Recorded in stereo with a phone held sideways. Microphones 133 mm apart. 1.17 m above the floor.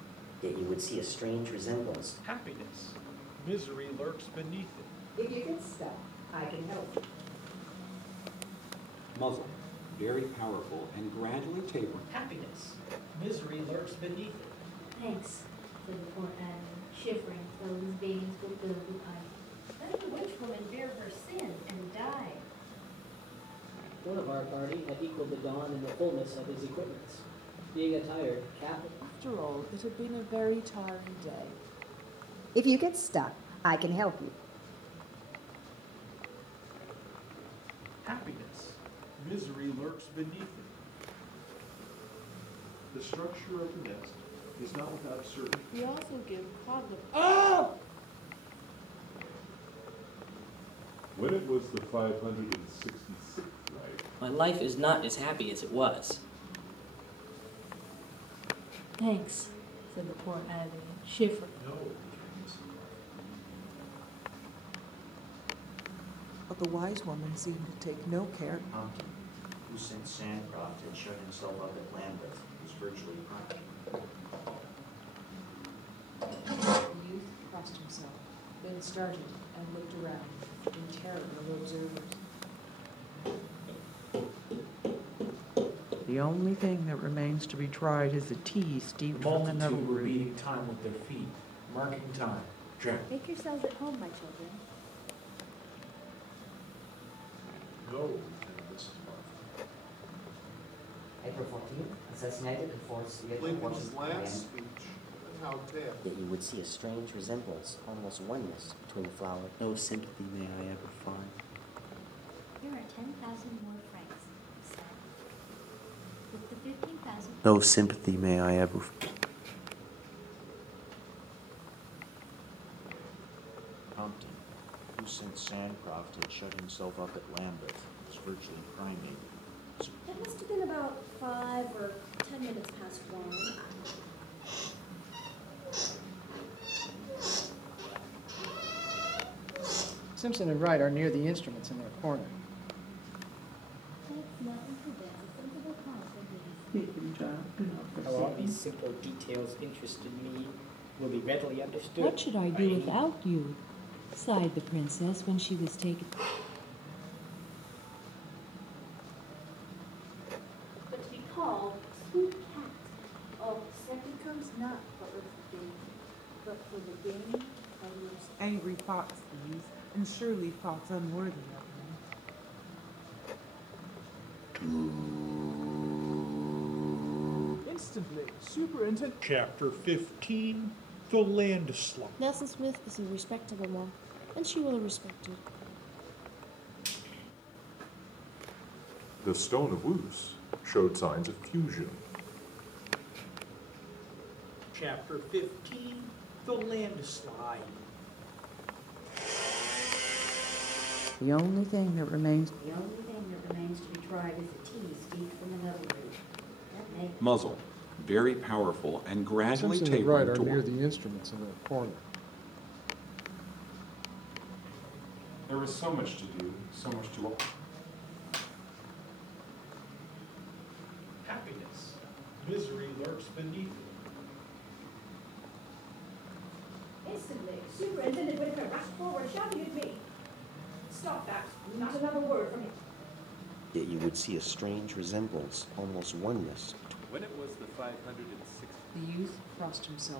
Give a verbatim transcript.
Yet you would see a strange resemblance. Happiness. Misery lurks beneath it. If you get stuck, I can help. Muzzle. Very powerful and gradually tapering. Happiness. Misery lurks beneath it. Thanks, said the poor animal, shivering though his veins were filled with ice. Let the witch woman bear her sin and die. One of our party had equaled the dawn in the fullness of his equipments, being attired Catholic. After all, it had been a very tiring day. If you get stuck, I can help you. Happiness. Misery lurks beneath it. The structure of the nest is not without certainty. We also give codliver. Oh! When it was the five hundred sixty-sixth night. My life is not as happy as it was. Thanks, said the poor animal, shivering. No. But the wise woman seemed to take no care. Compton, who since Sandcroft had shut himself up at Lambeth, was virtually haunted. The youth crossed himself, then started and looked around, in terror of observers. The only thing that remains to be tried is a tea steeped from the nettle root. Were beating time with their feet, marking time. Drink. Make yourselves at home, my children. No, Missus Martha. April fourteenth, assassinated and forced the Lincoln's last speech, and how death. Yet you would see a strange resemblance, almost oneness, between the flower. No sympathy may I ever find. Here are ten thousand more francs, he said. With the fifteen thousand. No sympathy may I ever find. Compton, who since Sandcroft had shut himself up at Lambeth, was virtually primated. It must have been about five or ten minutes past one. Simpson and Wright are near the instruments in their corner. How all these simple details interested me will be readily understood. What should I do without you? Sighed the princess when she was taken. But to be called sweet cat, oh, second comes not for earthly gain, but for the gain of yours. Angry fox thieves, and surely fox unworthy of them. Instantly, Superintendent. Chapter fifteen. The Landslide. Nelson Smith is a respectable monk, and she will respect it. The Stone of Woos showed signs of fusion. Chapter fifteen, The Landslide. The only thing that remains The only thing that remains to be tried is the tea steeped from the nettle root. That makes muzzle. Very powerful and gradually tapering toward. Simpson and Wright are near the instruments in that corner. There was so much to do, so much to offer. Happiness. Misery lurks beneath it. Instantly, Superintendent Whitaker rushed forward, shouting at me. Stop that. Not another word from him. Yet you would see a strange resemblance, almost oneness. When it was the five hundred sixtieth. The youth crossed himself,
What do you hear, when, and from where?
0.4 s a man speaking: 85° right, 4 m
2.2 s a man speaking: 10° left (ahead or behind), 1.4 m
5.2 s a woman speaking: 45° right (ahead or behind), 3.5 m
9.2 s a man speaking: 70° left (ahead or behind), 1.5 m
12.1 s a man speaking: 80° right, 8 m
14.9 s a woman speaking: 75° right (ahead or behind), 5 m
19.8 s a woman speaking: 85° right, 10 m
24.0 s a man speaking: 65° right (ahead or behind), 4 m
29.0 s a woman speaking: 35° right (ahead or behind), 1.2 m
32.5 s a woman speaking: 30° right (ahead or behind), 0.6 m
38.0 s a man speaking: 20° right (ahead or behind), 2.5 m
42.9 s a man speaking: 80° right, 8.5 m
45.7 s a woman speaking: 85° left, 1.3 m
47.1 s a scream: 65° right (ahead or behind), 2.5 m
51.2 s a man speaking: 45° right (ahead or behind), 2.5 m
54.2 s a man speaking: 45° right (ahead or behind), 1.7 m
59.0 s a woman speaking: 40° right (ahead or behind), 1.7 m
61.6 s a man speaking: 85° right, 7.5 m
66.5 s a woman speaking: 25° right (ahead or behind), 0.7 m
68.7 s a man speaking: 65° right (ahead or behind), 8 m
73.5 s a toilet flushing: 30° right (ahead or behind), 2 m
76.9 s a woman speaking: 60° right (ahead or behind), 4 m
83.2 s running footsteps: 65° right (ahead or behind), 6 m; by 86.0 s 45° right (ahead or behind), 2.5 m
86.1 s a woman speaking: 10° left (ahead or behind), 0.7 m
89.1 s a man speaking: 85° right, 4.5 m
93.1 s a woman speaking: 20° right (ahead or behind), 1.5 m
97.8 s a man speaking: 35° right (ahead or behind), 4 m
101.2 s a man speaking: 15° right (ahead or behind), 4.5 m
103.4 s a man speaking: 20° right (ahead or behind), 4 m
106.0 s a man speaking: 35° right (ahead or behind), 1.3 m
109.6 s a man speaking: 80° left, 1.1 m
112.6 s a woman speaking: 55° right (ahead or behind), 2.5 m
117.4 s a man speaking: 20° right (ahead or behind), 0.5 m
119.0 s a clap: 75° right (ahead or behind), 7 m
123.9 s a man speaking: 45° right (ahead or behind), 1.2 m
130.1 s a woman speaking: 45° right (ahead or behind), 3 m
133.3 s a squeak: 30° right (ahead or behind), 2.5 m
140.2 s a man speaking: 5° right (ahead or behind), 1.1 m
144.1 s a woman speaking: 35° right (ahead or behind), 2.5 m
146.7 s a man speaking: 55° right (ahead or behind), 2.5 m
148.1 s a man speaking: 70° right (ahead or behind), 2 m
152.0 s a woman speaking: 50° left (ahead or behind), 0.6 m
156.1 s breathing: 65° right (ahead or behind), 8.5 m
160.9 s a woman speaking: 40° right (ahead or behind), 4.5 m
164.1 s a woman speaking: 45° right (ahead or behind), 3 m
168.4 s a woman speaking: 20° right (ahead or behind), 0.7 m
174.5 s singing: 5° right (ahead or behind), 1.9 m
177.7 s a woman speaking: 30° left (ahead or behind), 0.6 m
179.2 s a man speaking: 80° right, 0.9 m
182.2 s a woman speaking: 55° right (ahead or behind), 0.5 m
186.8 s frying: 90° right, 3.5 m
189.2 s a man speaking: 20° left (ahead or behind), 1.1 m
194.7 s a man speaking: 30° right (ahead or behind), 2 m
199.1 s a blender: 70° right (ahead or behind), 6.5 m
201.2 s a woman speaking: 30° left (ahead or behind), 0.6 m
202.6 s a woman speaking: 85° right, 4.5 m
207.2 s a man speaking: centre (ahead or behind), 1.4 m
209.6 s a man speaking: 30° right (ahead or behind), 0.7 m
215.5 s a man speaking: 45° right (ahead or behind), 5.5 m
217.4 s a clap: 70° right (ahead or behind), 3 m
221.2 s a man speaking: 85° right, 6 m
227.1 s a woman speaking: 75° right (ahead or behind), 4 m
233.7 s a man speaking: 55° right (ahead or behind), 0.8 m
237.1 s a man speaking: 15° right (ahead or behind), 1.4 m
238.9 s a woman speaking: 80° right, 1.5 m